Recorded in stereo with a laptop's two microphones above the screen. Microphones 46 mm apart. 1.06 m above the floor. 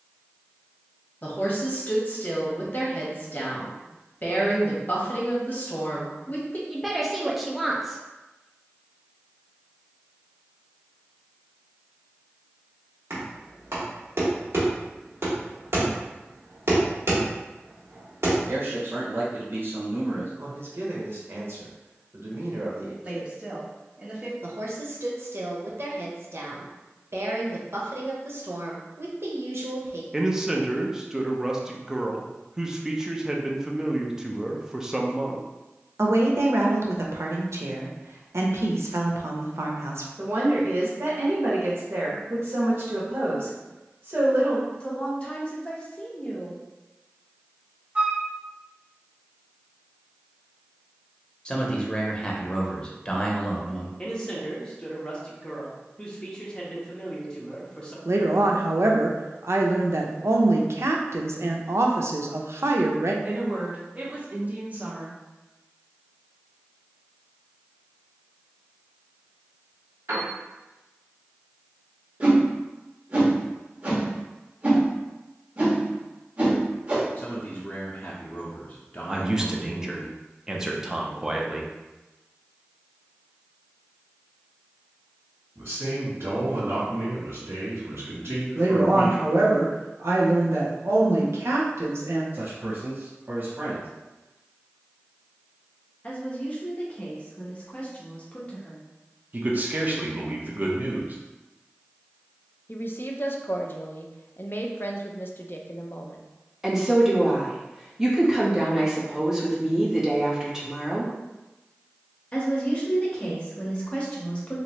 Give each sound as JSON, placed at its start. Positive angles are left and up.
{"t": 1.2, "sound": "a woman speaking", "side_deg": 40, "distance_m": 1.3}
{"t": 6.7, "sound": "a woman speaking", "side_deg": -5, "distance_m": 0.8}
{"t": 13.1, "sound": "knocking", "side_deg": -65, "distance_m": 1.3}
{"t": 18.5, "sound": "a man speaking", "side_deg": -55, "distance_m": 1.3}
{"t": 20.4, "sound": "a man speaking", "side_deg": -60, "distance_m": 1.1}
{"t": 23.0, "sound": "a woman speaking", "side_deg": -25, "distance_m": 1.7}
{"t": 24.4, "sound": "a woman speaking", "side_deg": -65, "distance_m": 0.9}
{"t": 30.1, "sound": "a man speaking", "side_deg": -15, "distance_m": 0.6}
{"t": 36.0, "sound": "a woman speaking", "side_deg": -75, "distance_m": 0.7}
{"t": 40.2, "sound": "a woman speaking", "side_deg": -65, "distance_m": 1.4}
{"t": 44.7, "sound": "a woman speaking", "side_deg": 25, "distance_m": 1.0}
{"t": 48.0, "sound": "a flute", "side_deg": -30, "distance_m": 0.5}
{"t": 51.5, "sound": "a man speaking", "side_deg": 20, "distance_m": 0.6}
{"t": 54.0, "sound": "a man speaking", "side_deg": 15, "distance_m": 1.2}
{"t": 58.0, "sound": "a woman speaking", "side_deg": -75, "distance_m": 0.6}
{"t": 63.2, "sound": "a woman speaking", "side_deg": -35, "distance_m": 1.1}
{"t": 70.1, "sound": "a piano", "side_deg": -75, "distance_m": 1.7}
{"t": 72.2, "sound": "a whoosh", "side_deg": -35, "distance_m": 1.8}
{"t": 77.2, "sound": "a man speaking", "side_deg": 35, "distance_m": 0.7}
{"t": 79.1, "sound": "a man speaking", "side_deg": -15, "distance_m": 0.6}
{"t": 85.5, "sound": "a man speaking", "side_deg": -75, "distance_m": 1.6}
{"t": 88.5, "sound": "a woman speaking", "side_deg": -75, "distance_m": 1.1}
{"t": 92.3, "sound": "a man speaking", "side_deg": -50, "distance_m": 0.7}
{"t": 96.0, "sound": "a woman speaking", "side_deg": 30, "distance_m": 1.0}
{"t": 99.3, "sound": "a man speaking", "side_deg": -40, "distance_m": 0.9}
{"t": 102.7, "sound": "a woman speaking", "side_deg": 50, "distance_m": 0.5}
{"t": 106.6, "sound": "a woman speaking", "side_deg": -15, "distance_m": 1.2}
{"t": 112.3, "sound": "a woman speaking", "side_deg": 25, "distance_m": 1.5}